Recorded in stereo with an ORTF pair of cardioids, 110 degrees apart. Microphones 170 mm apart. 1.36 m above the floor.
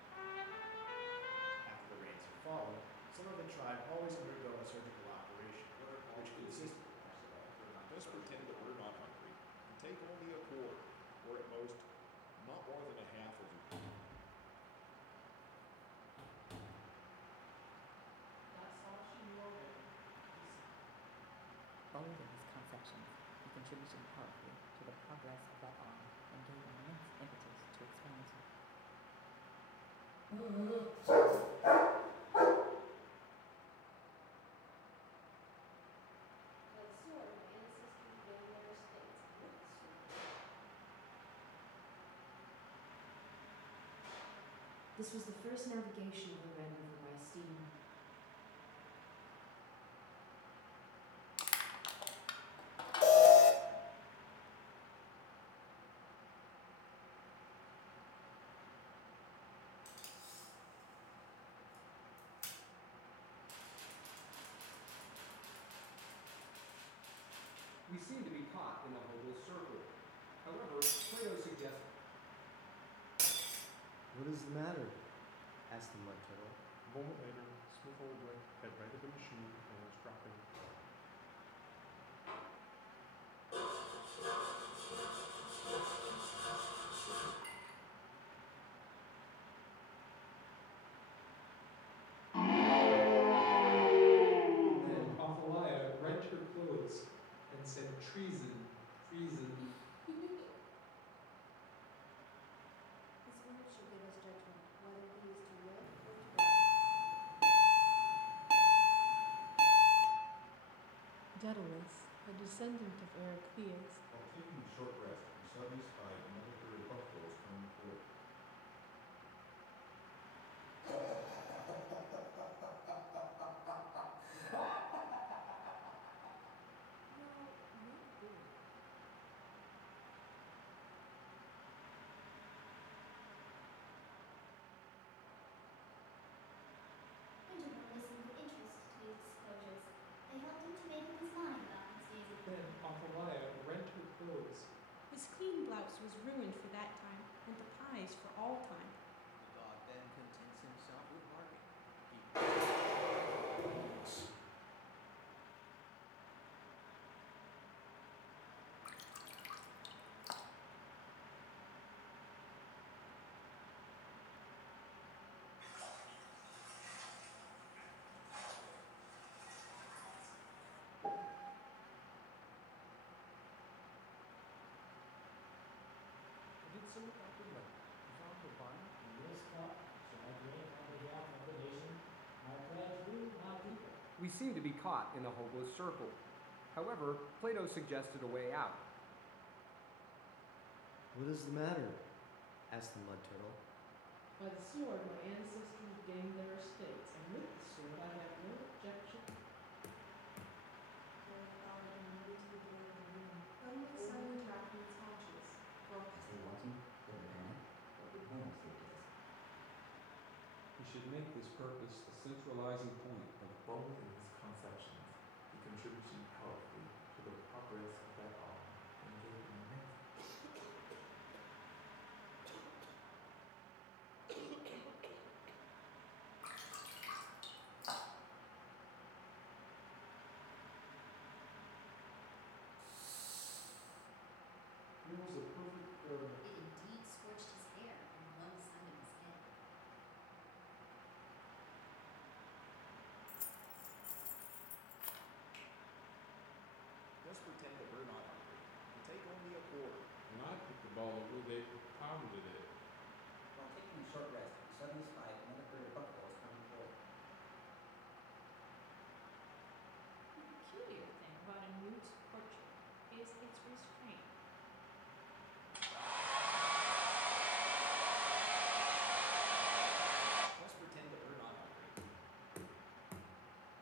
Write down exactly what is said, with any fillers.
After the rains have fallen, some of the tribe always undergo a surgical operation, which consists of just pretend that we're not hungry and take only a quart, or at most, not more than a half of it. That's all she knew already. Owing to his conceptions, he contributed powerfully to the progress of that arm and gave an immense impetus to expansion. This was the first navigation of the Red River by steam. We seem to be caught in a hopeless circle. However, Plato suggests... What is the matter? Asked the mud turtle. A moment later, Smith Oldwick had righted the machine and was dropping. Then Athaliah rent her clothes and said, "Treason, treason." Daedalus, a descendant of Heraclius. While taking a short rest, he suddenly spied another herd of buffaloes coming forward. No, not good. Winterborne listened with interest to these disclosures. They helped him to make up his mind about his days of Then Athaliah rent her clothes. His clean blouse was ruined for that time, and the pies for all time. The god then contents himself with bargaining. Did some about the weather. You found the barn? In this cup, shall I drink on behalf of the nation? My pledge to my people. We seem to be caught in a hopeless circle. However, Plato suggested a way out. What is the matter? Asked the mud turtle. By the sword, my ancestors gained their estates, and with the sword I have no objection. Unlike silent rapping its hatches. Stay watching for the panic, but we can't escape this. He should make this purpose the centralizing point of both in his conceptions. He contributed powerfully to the progress of that arm and gave an immense. It was a perfect uh, It indeed scorched his hair on one side of his head. Just pretend that we're not hungry and take only a quart. When I picked the ball over, they pounded it. While taking a short rest, we suddenly spied another herd of buffaloes coming forward. The peculiar thing about a nude's portrait is its restraint.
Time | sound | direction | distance
0.1 | a trumpet | 70° left | 1.1 m
1.6 | a man speaking | 55° right | 1.4 m
5.8 | a man speaking | 60° left | 3 m
7.9 | a man speaking | 50° left | 0.9 m
13.7 | a cupboard door | straight ahead | 1.4 m
18.5 | a woman speaking | 60° right | 2.5 m
21.9 | a man speaking | 25° right | 0.6 m
30.3 | a dog barking | 55° left | 3.5 m
36.7 | a woman speaking | 60° left | 3 m
40.1 | a gunshot | 60° left | 3.5 m
45.0 | a woman speaking | 45° right | 1.4 m
51.4 | crushing | 30° left | 0.6 m
53.0 | an alarm | 45° left | 0.8 m
59.9 | tape being pulled | 20° left | 2.5 m
63.5 | a rattle | 50° right | 2.0 m
67.9 | a man speaking | 40° right | 1.2 m
70.8 | breaking glass | 65° right | 1.8 m
74.1 | a man speaking | 15° right | 0.6 m
76.9 | a man speaking | 10° left | 0.9 m
80.5 | a drawer | 60° left | 2.5 m
83.5 | dishes clattering | 45° left | 2.5 m
87.4 | a clink | 35° right | 2.5 m
92.3 | a scream | 25° left | 0.7 m
94.8 | a woman speaking | 65° left | 3 m
99.6 | a giggle | 65° left | 3.5 m
103.3 | a woman speaking | 30° left | 1.4 m
105.8 | a bell | 35° right | 0.7 m
111.3 | a woman speaking | 30° right | 0.5 m
114.1 | a man speaking | 40° left | 2.5 m
120.8 | laughter | 60° left | 3 m
127.1 | a woman speaking | 65° right | 0.9 m
137.5 | a woman speaking | 40° right | 3 m
142.5 | a woman speaking | 50° right | 1.2 m
145.1 | a woman speaking | 60° left | 0.8 m
149.4 | a man speaking | 70° left | 0.8 m
152.3 | a drill | 20° left | 2 m
158.8 | dripping | 70° left | 0.6 m
165.6 | a splash | 15° right | 1.4 m
171.0 | a piano | 5° right | 0.6 m
176.6 | a man speaking | 10° left | 0.9 m
179.0 | a man speaking | 55° left | 2.5 m
184.2 | a man speaking | 10° right | 0.6 m
191.1 | a man speaking | 55° left | 0.6 m
194.4 | a woman speaking | 35° right | 1.0 m
199.3 | knocking | 50° left | 0.6 m
201.2 | a woman speaking | 55° left | 3 m
203.6 | a woman speaking | 10° right | 2 m
206.1 | a man speaking | 60° right | 2.5 m
210.8 | a man speaking | 55° right | 0.9 m
213.7 | a man speaking | 15° left | 2 m
220.2 | a cough | 70° right | 0.9 m
226.4 | dripping | 55° left | 1.6 m
232.8 | a hiss | 70° right | 0.7 m
235.0 | a man speaking | 45° left | 2 m
236.4 | a woman speaking | 55° left | 1.8 m
243.3 | keys jangling | 60° left | 0.6 m
245.5 | a finger snap | 60° left | 2 m
247.2 | a man speaking | 15° right | 1.0 m
250.3 | a man speaking | 50° left | 1.3 m
253.6 | a man speaking | 20° left | 2.5 m
260.4 | a woman speaking | 50° right | 1.3 m
265.7 | a hair dryer | 10° right | 0.5 m
270.6 | a man speaking | 65° right | 1.1 m
272.0 | knocking | 10° right | 0.6 m